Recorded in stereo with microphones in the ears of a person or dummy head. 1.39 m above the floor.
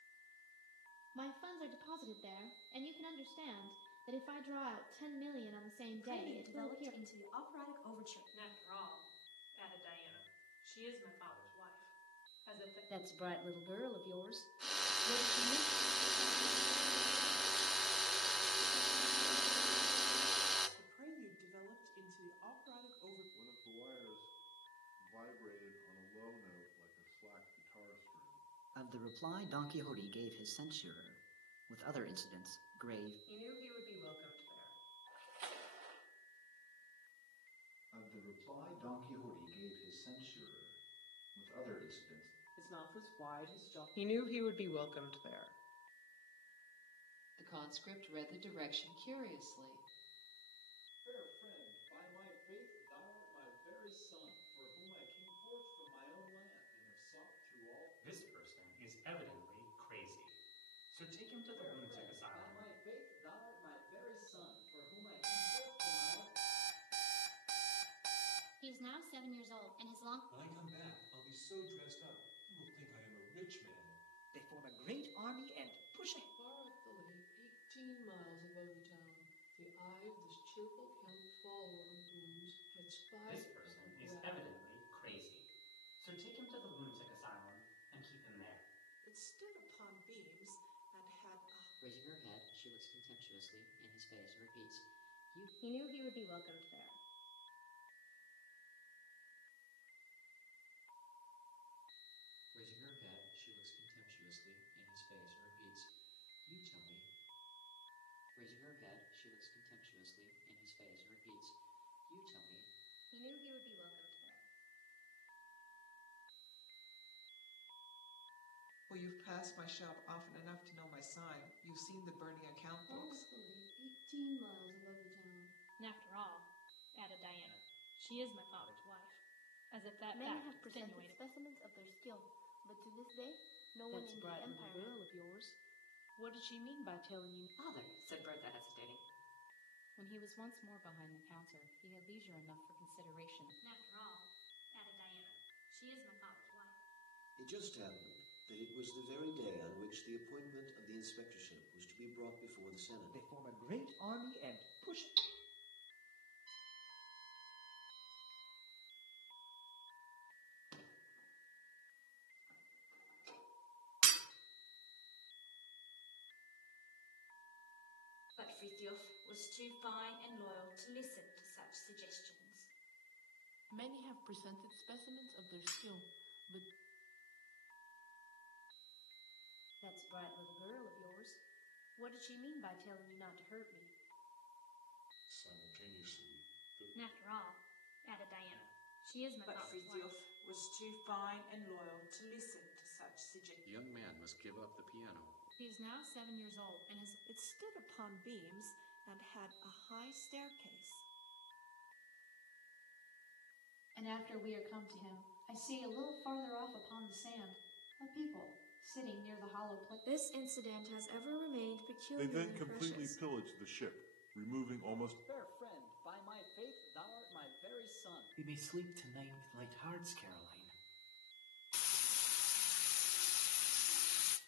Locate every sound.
1.1 s a woman speaking: 35° right (ahead or behind), 0.6 m
5.9 s a woman speaking: 80° left, 1.9 m
8.3 s a woman speaking: 80° left, 4 m
12.9 s a woman speaking: 5° right (ahead or behind), 1.1 m
14.6 s a drill: centre (ahead or behind), 0.8 m
20.8 s a woman speaking: 55° right (ahead or behind), 1.4 m
23.3 s a man speaking: 10° right (ahead or behind), 1.1 m
28.8 s a man speaking: 70° right (ahead or behind), 0.6 m
33.3 s a woman speaking: 85° left, 3.5 m
35.1 s a splash: 40° right (ahead or behind), 0.9 m
37.9 s a man speaking: centre (ahead or behind), 6 m
42.6 s a woman speaking: 15° left (ahead or behind), 0.9 m
44.0 s a woman speaking: 40° left (ahead or behind), 0.6 m
47.4 s a woman speaking: 25° right (ahead or behind), 1.4 m
51.0 s a man speaking: 50° left (ahead or behind), 6 m
58.0 s a man speaking: 50° right (ahead or behind), 3.5 m
61.6 s a man speaking: 70° left (ahead or behind), 5 m
65.2 s an alarm clock: 55° right (ahead or behind), 1.1 m
68.6 s a woman speaking: 30° right (ahead or behind), 1.2 m
70.3 s a man speaking: 30° right (ahead or behind), 3.5 m
74.3 s a man speaking: 40° right (ahead or behind), 1.2 m
76.4 s a woman speaking: 40° left (ahead or behind), 2 m
83.2 s a man speaking: 30° left (ahead or behind), 5.5 m
89.0 s a woman speaking: 55° right (ahead or behind), 2 m
91.8 s a man speaking: 40° left (ahead or behind), 1.2 m
95.6 s a woman speaking: 40° left (ahead or behind), 0.7 m
102.5 s a man speaking: 50° right (ahead or behind), 3.5 m
108.4 s a man speaking: 5° right (ahead or behind), 2.5 m
113.1 s a woman speaking: 65° right (ahead or behind), 1.1 m
118.9 s a woman speaking: 80° left, 1.1 m
122.9 s a woman speaking: 60° right (ahead or behind), 1.5 m
125.8 s a woman speaking: 35° right (ahead or behind), 0.6 m
130.1 s a woman speaking: 10° left (ahead or behind), 1.0 m
133.9 s a woman speaking: 30° left (ahead or behind), 0.8 m
137.6 s a woman speaking: 65° left (ahead or behind), 1.6 m
140.0 s a woman speaking: 15° left (ahead or behind), 0.9 m
143.6 s a woman speaking: 75° right (ahead or behind), 1.5 m
147.4 s a man speaking: 60° right (ahead or behind), 1.3 m
153.1 s a man speaking: 40° right (ahead or behind), 0.6 m
155.2 s hammering: 40° right (ahead or behind), 1.2 m
156.5 s a trumpet: 25° right (ahead or behind), 3.5 m
160.7 s a rattle: 80° right, 1.6 m
164.0 s breaking glass: 45° right (ahead or behind), 2 m
168.4 s a woman speaking: 55° left (ahead or behind), 2.5 m
173.7 s a woman speaking: 55° right (ahead or behind), 0.5 m
175.7 s breaking glass: 75° left (ahead or behind), 4.5 m
179.8 s a woman speaking: 40° left (ahead or behind), 1.2 m
185.3 s a man speaking: 60° right (ahead or behind), 2.5 m
186.9 s a woman speaking: 50° left (ahead or behind), 0.8 m
189.5 s a woman speaking: 60° left (ahead or behind), 1.7 m
193.7 s a man speaking: 65° right (ahead or behind), 0.9 m
195.6 s a woman speaking: 55° right (ahead or behind), 0.9 m
197.3 s a woman speaking: 45° right (ahead or behind), 0.6 m
204.0 s a woman speaking: 5° left (ahead or behind), 2 m
210.1 s a woman speaking: 70° right (ahead or behind), 0.9 m
212.2 s a man speaking: 50° right (ahead or behind), 0.6 m
215.3 s a man speaking: 30° left (ahead or behind), 1.0 m
218.4 s a man speaking: 50° right (ahead or behind), 0.9 m
221.7 s frying: 55° left (ahead or behind), 0.5 m